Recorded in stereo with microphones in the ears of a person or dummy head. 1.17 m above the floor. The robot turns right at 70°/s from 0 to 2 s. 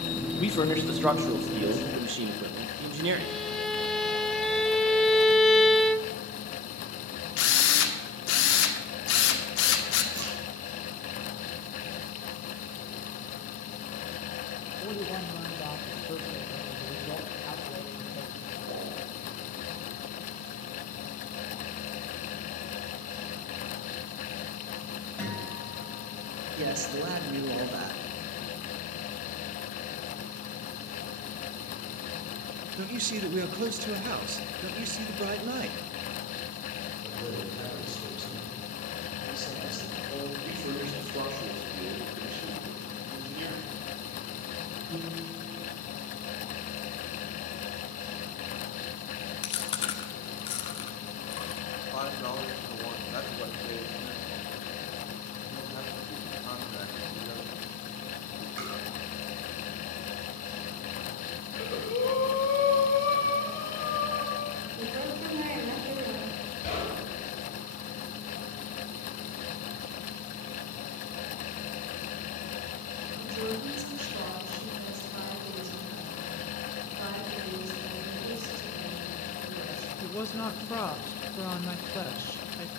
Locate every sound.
0.4 s a man speaking: 140° left, 1.1 m; by 3.4 s 105° right, 1.1 m
3.2 s a violin: centre (ahead or behind), 0.9 m
7.4 s a drill: 70° left (ahead or behind), 2 m
10.1 s a crack: 20° right (ahead or behind), 6.5 m
14.8 s a man speaking: 30° left (ahead or behind), 1.1 m
18.7 s a pop: 65° right (ahead or behind), 6.5 m
25.2 s a guitar: 5° left (ahead or behind), 8.5 m
26.6 s a man speaking: 65° right (ahead or behind), 1.5 m
32.8 s a man speaking: 45° right (ahead or behind), 0.6 m
37.0 s a man speaking: 25° left (ahead or behind), 5 m
40.4 s a man speaking: 45° right (ahead or behind), 3.5 m
44.9 s a piano: 10° right (ahead or behind), 8.5 m
49.4 s chewing: 30° left (ahead or behind), 1.2 m
51.9 s a man speaking: 35° left (ahead or behind), 1.8 m
58.6 s tapping: 70° right (ahead or behind), 3.5 m
61.6 s breathing: 60° left (ahead or behind), 2.5 m
64.8 s a woman speaking: 40° right (ahead or behind), 3.5 m
66.6 s knocking: 45° left (ahead or behind), 8 m
73.2 s a woman speaking: 80° right, 5.5 m
80.0 s a woman speaking: 10° left (ahead or behind), 0.8 m